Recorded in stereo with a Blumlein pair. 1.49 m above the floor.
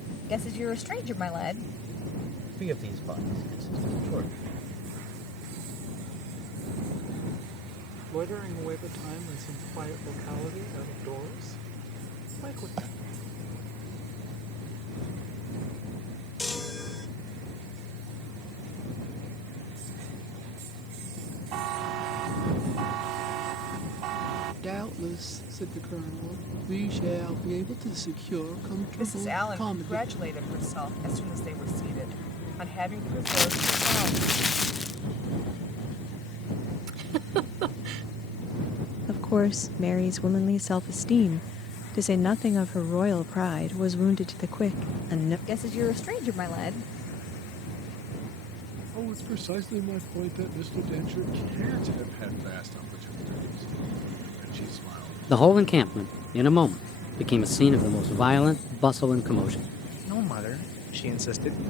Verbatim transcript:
Guess if you're a stranger, my lad. Three of these buttons consist of torch. Loitering away the time in some quiet locality out of doors. Like with that. Doubtless, said the Colonel, we shall be able to secure comfortable Missus Allen congratulated herself as soon as they were seated on having preserved herself. Of course, Mary's womanly self-esteem, to say nothing of her royal pride, was wounded to the quick. And no- Guesses you're a stranger, my lad. Oh, it's precisely my point that Mister Densher can't have had vast opportunities. And she smiled. The whole encampment, in a moment, became a scene of the most violent bustle and commotion. No, Mother, she insisted.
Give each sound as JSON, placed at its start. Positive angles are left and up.
{"t": 0.3, "sound": "a woman speaking", "azimuth_deg": 25}
{"t": 2.6, "sound": "a man speaking", "azimuth_deg": -20}
{"t": 8.1, "sound": "a woman speaking", "azimuth_deg": -30}
{"t": 12.8, "sound": "a bird", "azimuth_deg": -20}
{"t": 16.4, "sound": "a chime", "azimuth_deg": 10}
{"t": 21.5, "sound": "a buzzer", "azimuth_deg": -40}
{"t": 24.6, "sound": "a woman speaking", "azimuth_deg": -10}
{"t": 29.0, "sound": "a woman speaking", "azimuth_deg": 5}
{"t": 33.2, "sound": "crumpling", "azimuth_deg": 15}
{"t": 36.9, "sound": "a giggle", "azimuth_deg": -40}
{"t": 39.1, "sound": "a woman speaking", "azimuth_deg": 20}
{"t": 45.5, "sound": "a woman speaking", "azimuth_deg": 35}
{"t": 48.9, "sound": "a man speaking", "azimuth_deg": -45}
{"t": 55.3, "sound": "a man speaking", "azimuth_deg": 20}
{"t": 60.1, "sound": "a man speaking", "azimuth_deg": 45}